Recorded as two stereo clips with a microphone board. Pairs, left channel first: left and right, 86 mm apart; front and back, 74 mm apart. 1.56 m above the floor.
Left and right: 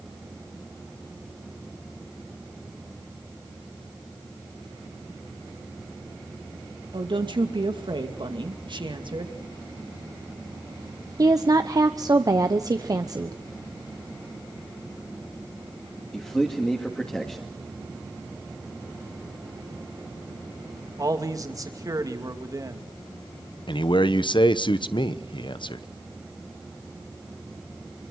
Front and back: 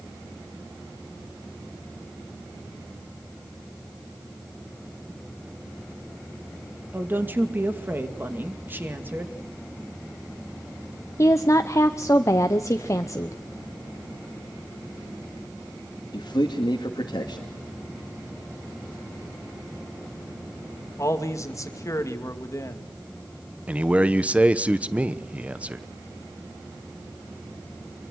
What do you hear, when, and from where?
6.9 s a woman speaking: 115° right, 2.5 m
11.2 s a woman speaking: 50° right, 0.9 m
16.1 s a man speaking: 10° left, 2 m
21.0 s a man speaking: 45° right, 2.5 m
23.7 s a man speaking: 110° left, 1.0 m